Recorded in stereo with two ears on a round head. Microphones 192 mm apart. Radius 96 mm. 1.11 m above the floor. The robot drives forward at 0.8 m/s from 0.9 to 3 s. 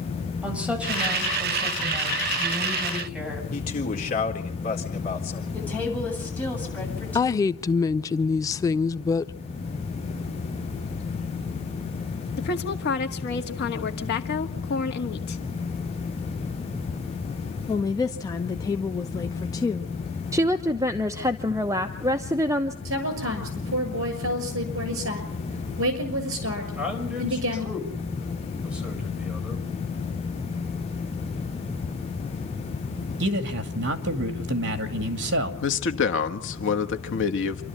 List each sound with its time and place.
0.4 s a woman speaking: 5° right (ahead or behind), 5.5 m
3.5 s a man speaking: 40° left (ahead or behind), 4 m
5.5 s a woman speaking: 5° left (ahead or behind), 8.5 m
7.2 s a woman speaking: 15° left (ahead or behind), 0.6 m
12.4 s a woman speaking: 50° left (ahead or behind), 2.0 m
17.7 s a woman speaking: 15° left (ahead or behind), 0.9 m
20.3 s a woman speaking: 15° right (ahead or behind), 0.8 m
22.9 s a woman speaking: 65° right (ahead or behind), 6.5 m
26.8 s a man speaking: 5° right (ahead or behind), 5.5 m
33.2 s a man speaking: 60° right (ahead or behind), 2.5 m
35.6 s a man speaking: 60° left (ahead or behind), 1.6 m